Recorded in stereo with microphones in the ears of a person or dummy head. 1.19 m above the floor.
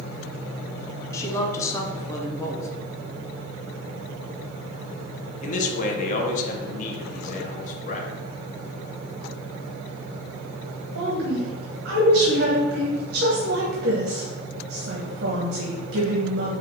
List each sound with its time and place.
1.1 s a woman speaking: 15° left (ahead or behind), 0.6 m
5.4 s a man speaking: 40° left (ahead or behind), 0.8 m
10.9 s a woman speaking: 55° right (ahead or behind), 0.9 m